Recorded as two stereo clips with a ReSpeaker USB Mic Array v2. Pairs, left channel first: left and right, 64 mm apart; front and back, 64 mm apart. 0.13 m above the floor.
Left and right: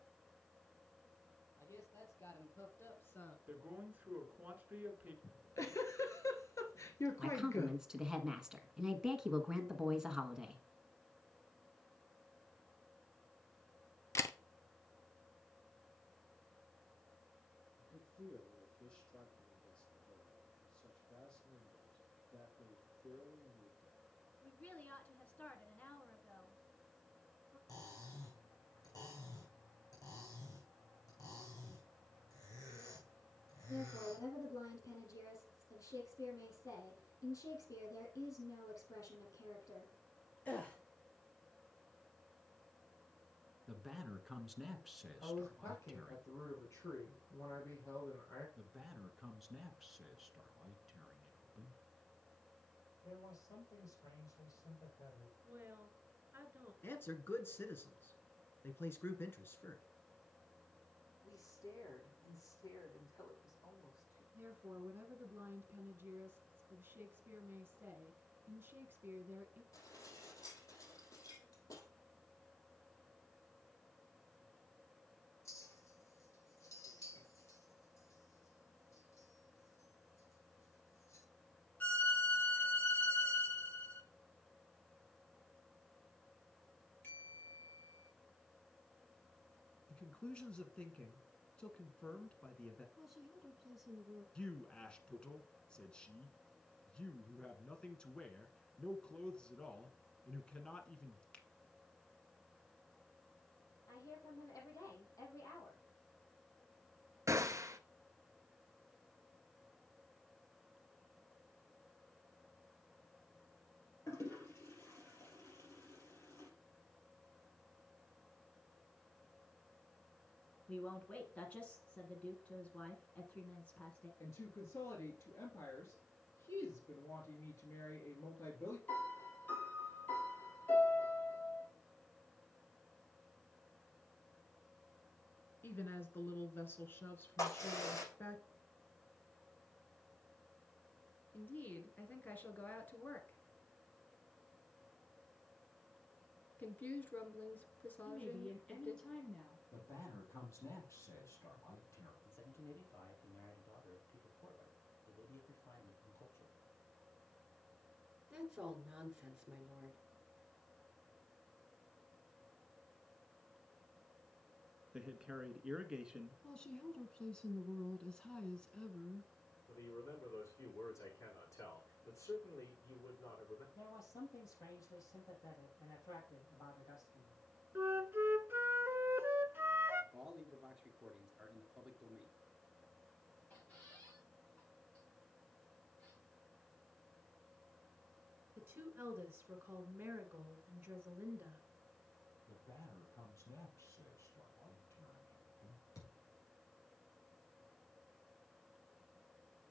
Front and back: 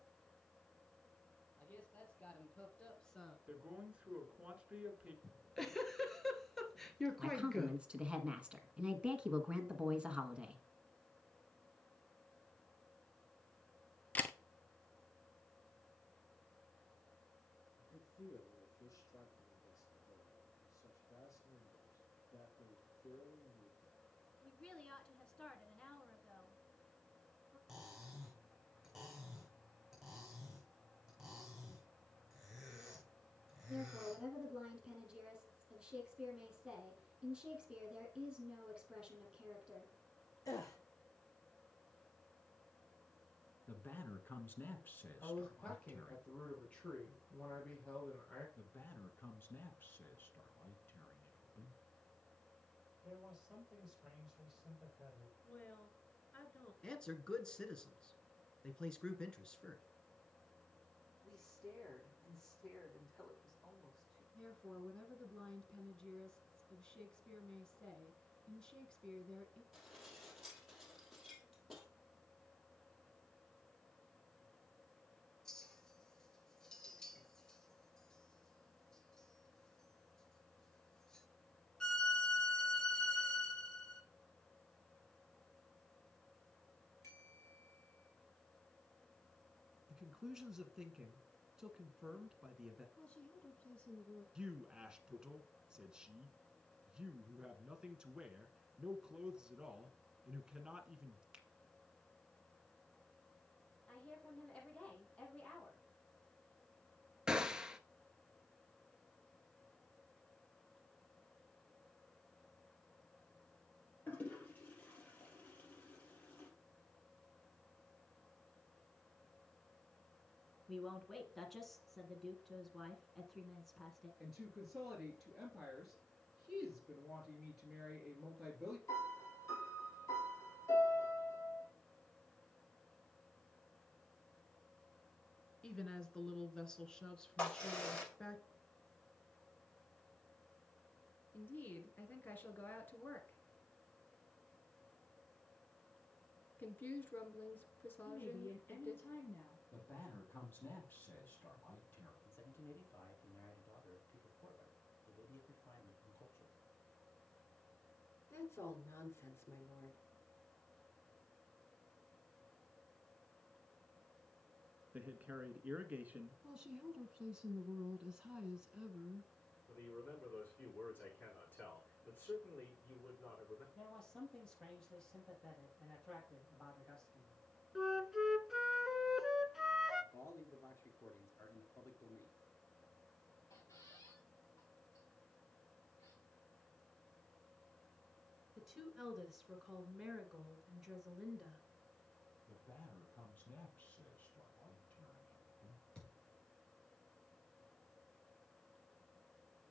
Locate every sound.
1.6 s a man speaking: 60° left, 4 m; by 3.4 s 80° left, 1.6 m
3.5 s a man speaking: 125° right, 1.8 m
5.2 s a giggle: 85° left, 1.3 m
7.2 s a woman speaking: 145° right, 1.2 m
14.2 s a camera shutter: 60° left, 0.7 m
17.8 s a man speaking: 20° left, 3.5 m
24.4 s a woman speaking: 60° left, 1.4 m
27.7 s cutlery clinking: 95° left, 5 m
33.7 s a woman speaking: 105° left, 4.5 m
40.5 s a gasp: 25° left, 1.3 m
43.7 s a man speaking: 5° right, 1.3 m
45.2 s a man speaking: 70° left, 3.5 m
48.6 s a man speaking: 5° right, 1.4 m
53.0 s a man speaking: 95° left, 4.5 m
55.4 s a woman speaking: 55° right, 1.6 m
56.8 s a man speaking: 70° left, 1.4 m
61.2 s a woman speaking: 85° left, 5.5 m
64.3 s a woman speaking: 65° right, 1.9 m
69.7 s dishes clattering: 95° left, 3 m
75.5 s a clink: 80° left, 1.6 m
81.8 s a violin: 65° left, 1.8 m
87.0 s a bell: 35° left, 4 m
89.9 s a man speaking: 120° left, 1.4 m
93.0 s a woman speaking: 10° right, 1.2 m
94.3 s a man speaking: 130° left, 1.1 m
101.3 s a finger snap: 125° left, 1.4 m
103.9 s a woman speaking: 70° left, 4 m
107.3 s a gunshot: 105° right, 0.7 m
114.1 s a toilet flushing: 55° left, 3 m
120.7 s a woman speaking: 80° left, 1.5 m
124.2 s a woman speaking: 95° left, 2 m
128.9 s a piano: 35° left, 4 m
135.6 s a woman speaking: 70° left, 1.4 m
137.4 s a crack: 70° left, 6.5 m
141.3 s a woman speaking: 45° left, 1.9 m
146.6 s a woman speaking: 45° left, 1.5 m
148.1 s a woman speaking: 25° left, 1.9 m
149.7 s a man speaking: 55° left, 5.5 m
152.2 s a man speaking: 45° left, 3 m
158.3 s a woman speaking: 15° right, 2.5 m
164.9 s a man speaking: 150° right, 1.1 m
166.4 s a woman speaking: 135° left, 1.1 m
169.7 s a man speaking: 60° left, 6.5 m
173.8 s a man speaking: 75° left, 4.5 m
177.8 s a flute: 100° right, 0.6 m
180.1 s a man speaking: 15° right, 2 m
183.5 s a squeak: 25° left, 3.5 m
188.6 s a woman speaking: 100° right, 1.8 m
192.5 s a man speaking: 60° left, 4 m
195.9 s a thud: 75° left, 4.5 m